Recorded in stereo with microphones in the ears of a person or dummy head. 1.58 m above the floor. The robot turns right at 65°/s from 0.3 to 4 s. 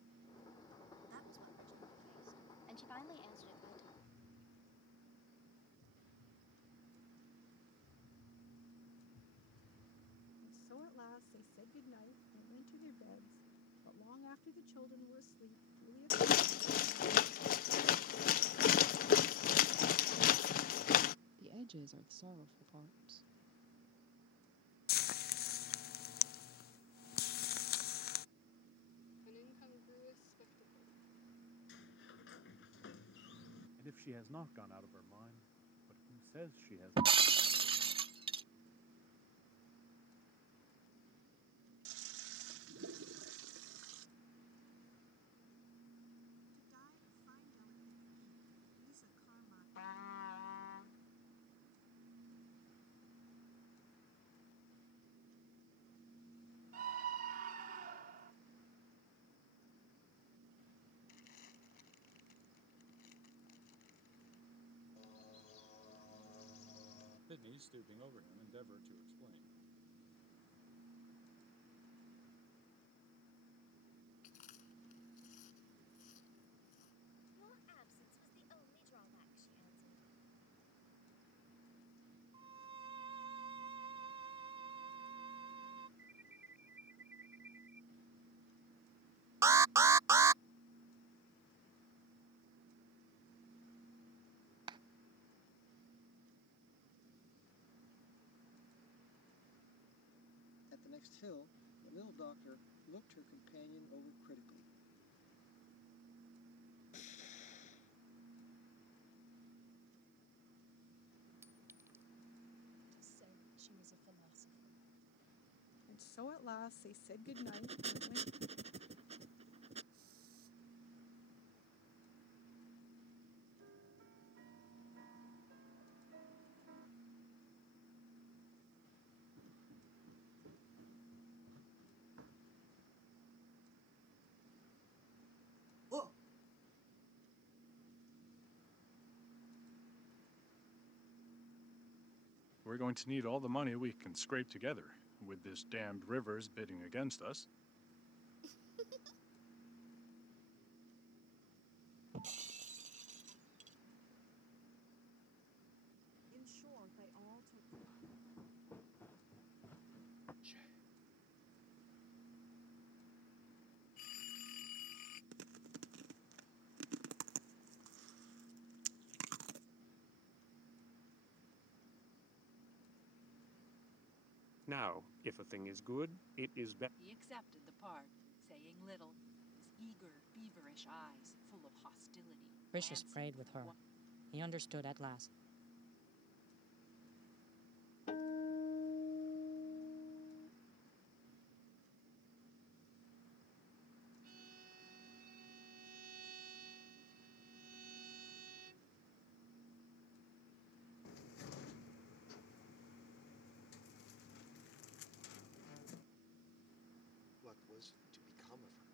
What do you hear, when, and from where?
1.1 s a woman speaking: 110° right; by 3.9 s 70° left
4.0 s an explosion: 85° left; by 10.3 s 80° left
10.4 s a woman speaking: 85° left
16.1 s a rattle: 55° left (ahead or behind)
21.4 s a woman speaking: 30° right (ahead or behind)
24.9 s frying: 50° left (ahead or behind)
29.2 s a woman speaking: 50° left (ahead or behind)
31.7 s a sliding door: 75° left (ahead or behind)
33.8 s a man speaking: 15° right (ahead or behind)
37.0 s breaking glass: 30° right (ahead or behind)
41.9 s a toilet flushing: 85° right
46.5 s a woman speaking: 85° right
49.8 s a trumpet: 80° left
56.7 s a scream: 55° right (ahead or behind)
61.1 s crumpling: 60° left (ahead or behind)
65.0 s a bird: 40° left (ahead or behind)
67.3 s a man speaking: 35° right (ahead or behind)
74.2 s chewing: 50° left (ahead or behind)
77.3 s a woman speaking: 45° left (ahead or behind)
82.3 s a violin: 30° right (ahead or behind)
86.0 s an alarm: 10° right (ahead or behind)
89.4 s an alarm: 20° right (ahead or behind)
94.7 s a clap: 25° right (ahead or behind)
100.7 s a man speaking: 85° left
106.9 s an explosion: 45° left (ahead or behind)
111.4 s a clink: 10° right (ahead or behind)
112.9 s a woman speaking: 40° right (ahead or behind)
115.9 s a woman speaking: 55° left (ahead or behind)
117.3 s breathing: 35° right (ahead or behind)
119.9 s a hiss: 55° right (ahead or behind)
123.6 s a piano: 70° right (ahead or behind)
129.4 s footsteps: 80° right; by 132.9 s 85° right
135.9 s a shout: 15° right (ahead or behind)
142.7 s a man speaking: 5° right (ahead or behind)
148.4 s a giggle: 85° right
152.1 s breaking glass: 45° right (ahead or behind)
156.3 s a woman speaking: 55° right (ahead or behind)
157.7 s footsteps: 10° left (ahead or behind)
160.4 s whispering: 10° right (ahead or behind)
164.0 s a phone ringing: 60° left (ahead or behind)
165.3 s chewing: 75° right (ahead or behind)
174.7 s a man speaking: 15° right (ahead or behind)
177.0 s a woman speaking: centre (ahead or behind)
182.7 s a man speaking: 30° right (ahead or behind)
188.1 s a guitar: 45° left (ahead or behind)
194.2 s a violin: 55° right (ahead or behind)
201.1 s a cupboard door: 70° left (ahead or behind)
207.4 s a man speaking: centre (ahead or behind)